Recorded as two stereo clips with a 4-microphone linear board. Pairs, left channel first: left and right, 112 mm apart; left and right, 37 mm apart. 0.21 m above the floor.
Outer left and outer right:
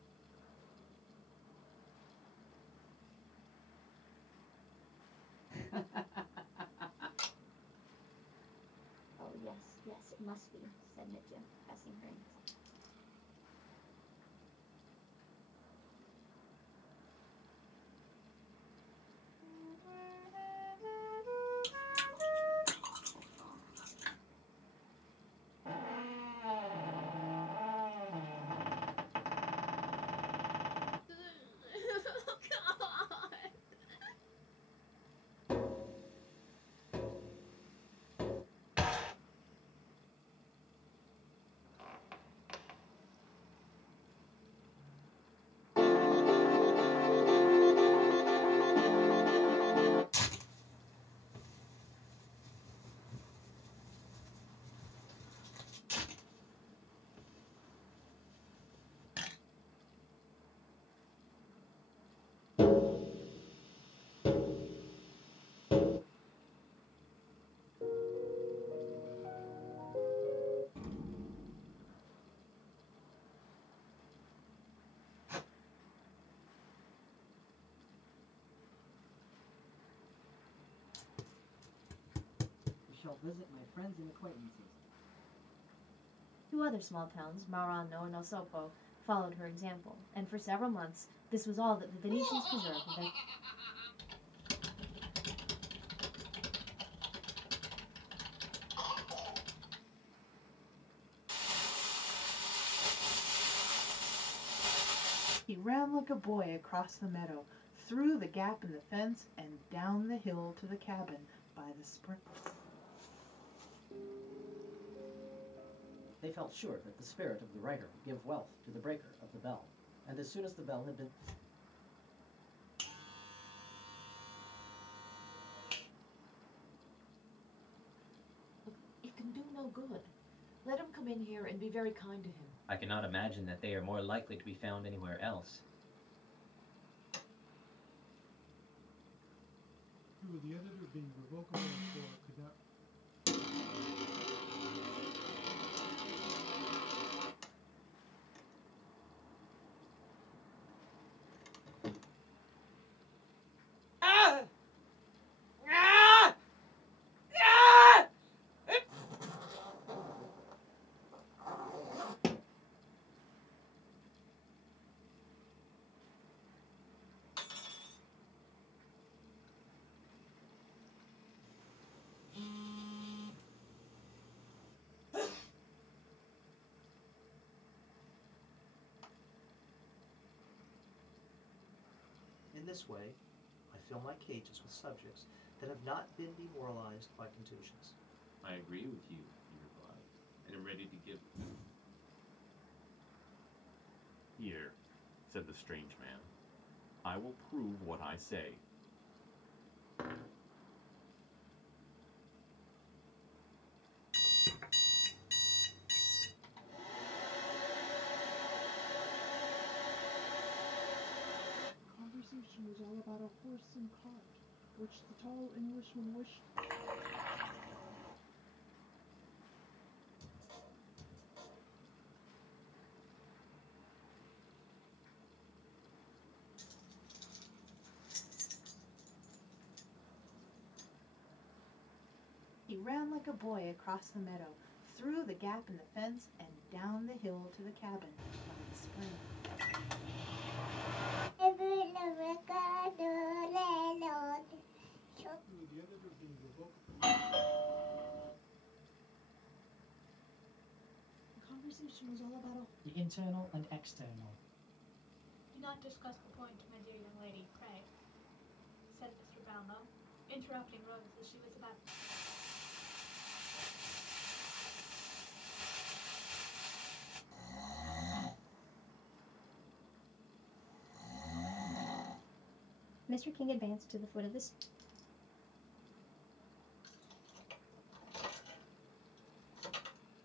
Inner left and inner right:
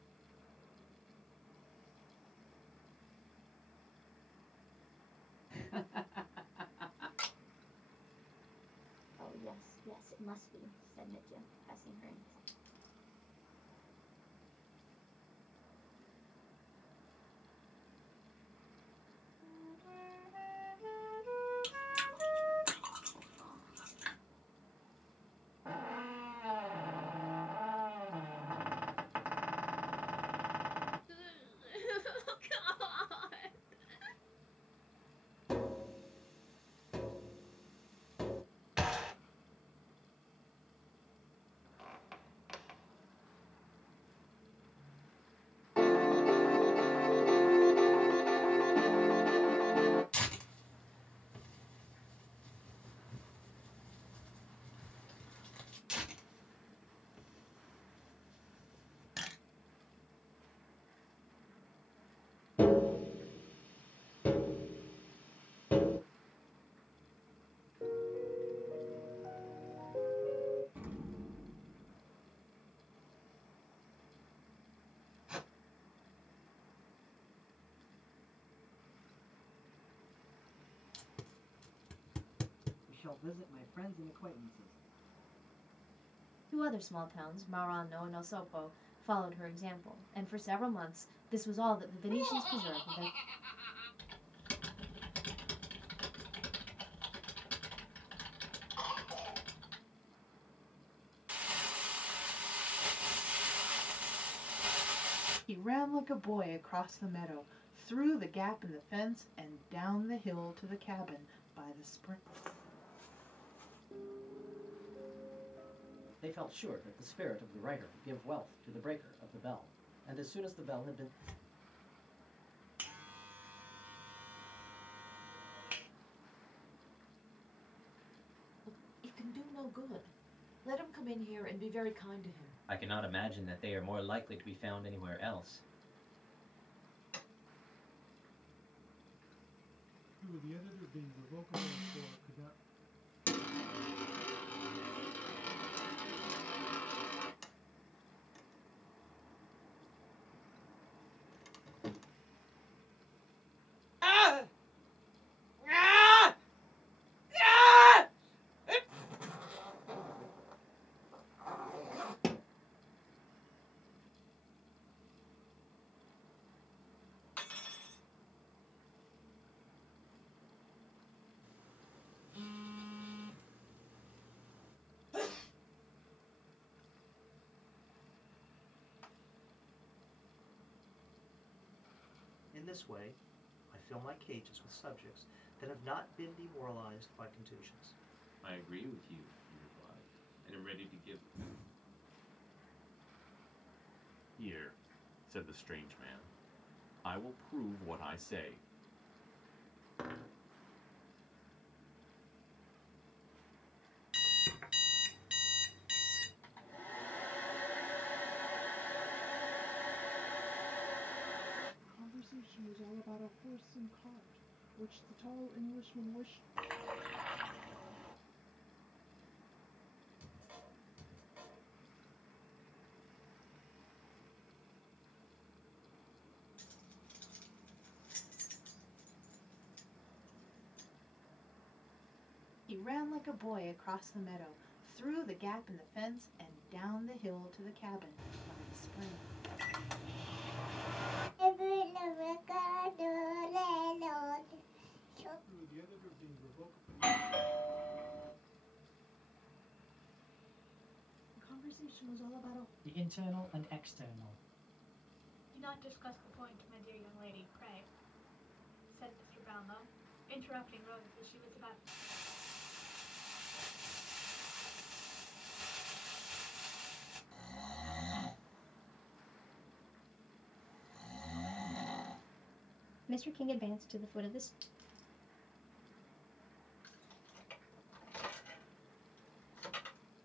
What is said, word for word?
Oh, yes, yes, it must be, said Mitya, passing her in. God. We shall visit my friends and acquaintances. Two other small towns, Marano and El Sopo, followed her example, and for several months this was all that the Venetians preserved of their... He ran like a boy across the meadow, through the gap in the fence, and down the hill to the cabin by the spring. They felt sure that the spirit of the writer would give wealth to the breaker of the bell, and as soon as the bell had been... It can do no good. Let him come in here and be very kind to him. I cannot imagine that they are more likely to be found anywhere else. Who, the editor being revocable for could not... Ah! Ah! Ah! In this way, I fill my cages with subjects that have not been demoralized by contusions. I agree with you, he replied, and am ready to give... Here, said the strange man, I will prove what I say. Conversation was all about a horse and cart, which the tall Englishman wished... He ran like a boy across the meadow, through the gap in the fence, and down the hill to the cabin by the spring. The editor being revocable. The conversation was all about a... the internal and external. Do not discuss the point, my dear young lady, pray, said Mister Brownlow, interrupting Rose as she was about... Mister King advanced to the foot of the st...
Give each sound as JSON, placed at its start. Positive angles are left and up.
{"t": 5.5, "sound": "laughter", "side_deg": 25, "distance_m": 1.3}
{"t": 7.2, "sound": "a camera shutter", "side_deg": 65, "distance_m": 2.0}
{"t": 9.2, "sound": "a woman speaking", "side_deg": 45, "distance_m": 1.5}
{"t": 12.5, "sound": "a clink", "side_deg": 70, "distance_m": 2.0}
{"t": 19.4, "sound": "a flute", "side_deg": -30, "distance_m": 0.5}
{"t": 21.6, "sound": "chewing", "side_deg": -30, "distance_m": 1.7}
{"t": 25.6, "sound": "a squeak", "side_deg": -85, "distance_m": 1.1}
{"t": 31.1, "sound": "crying", "side_deg": 35, "distance_m": 0.6}
{"t": 35.5, "sound": "tapping", "side_deg": 10, "distance_m": 0.5}
{"t": 38.8, "sound": "a gunshot", "side_deg": -10, "distance_m": 0.9}
{"t": 41.8, "sound": "a squeak", "side_deg": -10, "distance_m": 0.6}
{"t": 45.8, "sound": "a piano", "side_deg": 30, "distance_m": 1.1}
{"t": 50.1, "sound": "tearing paper", "side_deg": 30, "distance_m": 1.8}
{"t": 55.9, "sound": "tearing paper", "side_deg": -20, "distance_m": 1.5}
{"t": 59.2, "sound": "a camera shutter", "side_deg": -10, "distance_m": 1.1}
{"t": 62.6, "sound": "tapping", "side_deg": 55, "distance_m": 0.9}
{"t": 67.8, "sound": "a piano", "side_deg": -65, "distance_m": 1.6}
{"t": 70.8, "sound": "an explosion", "side_deg": -55, "distance_m": 1.2}
{"t": 75.3, "sound": "a whoosh", "side_deg": -25, "distance_m": 0.9}
{"t": 80.9, "sound": "tape being pulled", "side_deg": 30, "distance_m": 0.8}
{"t": 82.9, "sound": "a man speaking", "side_deg": 50, "distance_m": 1.7}
{"t": 86.5, "sound": "a woman speaking", "side_deg": 20, "distance_m": 1.0}
{"t": 92.1, "sound": "laughter", "side_deg": 55, "distance_m": 2.5}
{"t": 94.0, "sound": "typing on a keyboard", "side_deg": 45, "distance_m": 1.9}
{"t": 98.8, "sound": "a cough", "side_deg": 40, "distance_m": 1.6}
{"t": 101.3, "sound": "crumpling", "side_deg": -45, "distance_m": 1.1}
{"t": 105.5, "sound": "a woman speaking", "side_deg": 20, "distance_m": 1.3}
{"t": 112.3, "sound": "footsteps", "side_deg": 5, "distance_m": 0.7}
{"t": 113.9, "sound": "a piano", "side_deg": -55, "distance_m": 0.9}
{"t": 116.2, "sound": "a man speaking", "side_deg": -30, "distance_m": 1.0}
{"t": 121.2, "sound": "tearing paper", "side_deg": -50, "distance_m": 2.0}
{"t": 122.8, "sound": "a buzzer", "side_deg": -55, "distance_m": 0.5}
{"t": 128.7, "sound": "a woman speaking", "side_deg": 15, "distance_m": 1.5}
{"t": 132.7, "sound": "a man speaking", "side_deg": 10, "distance_m": 1.2}
{"t": 137.1, "sound": "a sliding door", "side_deg": 55, "distance_m": 2.5}
{"t": 140.2, "sound": "a man speaking", "side_deg": -5, "distance_m": 1.3}
{"t": 141.5, "sound": "a snare drum", "side_deg": -20, "distance_m": 0.7}
{"t": 143.3, "sound": "a dropped coin", "side_deg": 60, "distance_m": 0.8}
{"t": 147.4, "sound": "a sliding door", "side_deg": 0, "distance_m": 0.6}
{"t": 154.0, "sound": "a scream", "side_deg": -20, "distance_m": 1.1}
{"t": 158.9, "sound": "a zipper", "side_deg": -40, "distance_m": 1.3}
{"t": 162.2, "sound": "a thud", "side_deg": 0, "distance_m": 0.6}
{"t": 167.4, "sound": "cutlery clinking", "side_deg": 45, "distance_m": 1.3}
{"t": 171.4, "sound": "a phone buzzing", "side_deg": -65, "distance_m": 1.5}
{"t": 175.1, "sound": "a sneeze", "side_deg": 20, "distance_m": 1.5}
{"t": 179.0, "sound": "crushing", "side_deg": 55, "distance_m": 2.5}
{"t": 182.5, "sound": "a man speaking", "side_deg": 45, "distance_m": 1.3}
{"t": 188.4, "sound": "a man speaking", "side_deg": -25, "distance_m": 1.8}
{"t": 191.3, "sound": "an explosion", "side_deg": -75, "distance_m": 1.2}
{"t": 194.4, "sound": "a man speaking", "side_deg": 20, "distance_m": 1.0}
{"t": 200.0, "sound": "a dropped coin", "side_deg": -20, "distance_m": 0.8}
{"t": 204.1, "sound": "an alarm clock", "side_deg": -30, "distance_m": 1.0}
{"t": 206.4, "sound": "a hair dryer", "side_deg": 80, "distance_m": 2.0}
{"t": 211.8, "sound": "a woman speaking", "side_deg": -25, "distance_m": 1.2}
{"t": 216.6, "sound": "a splash", "side_deg": -25, "distance_m": 0.6}
{"t": 220.2, "sound": "a man speaking", "side_deg": -50, "distance_m": 1.6}
{"t": 226.6, "sound": "keys jangling", "side_deg": 50, "distance_m": 1.4}
{"t": 232.7, "sound": "a woman speaking", "side_deg": 25, "distance_m": 1.1}
{"t": 238.2, "sound": "a microwave", "side_deg": 5, "distance_m": 0.8}
{"t": 241.4, "sound": "singing", "side_deg": -10, "distance_m": 1.0}
{"t": 245.5, "sound": "a man speaking", "side_deg": 55, "distance_m": 2.5}
{"t": 246.9, "sound": "a doorbell", "side_deg": 40, "distance_m": 2.5}
{"t": 251.3, "sound": "a woman speaking", "side_deg": 65, "distance_m": 2.5}
{"t": 252.8, "sound": "a man speaking", "side_deg": -45, "distance_m": 2.0}
{"t": 255.5, "sound": "a woman speaking", "side_deg": 50, "distance_m": 2.5}
{"t": 261.9, "sound": "crumpling", "side_deg": -10, "distance_m": 0.9}
{"t": 267.3, "sound": "snoring", "side_deg": 25, "distance_m": 0.6}
{"t": 273.1, "sound": "a woman speaking", "side_deg": 25, "distance_m": 1.2}
{"t": 274.6, "sound": "a clink", "side_deg": -45, "distance_m": 1.2}
{"t": 276.8, "sound": "keys jangling", "side_deg": 65, "distance_m": 1.7}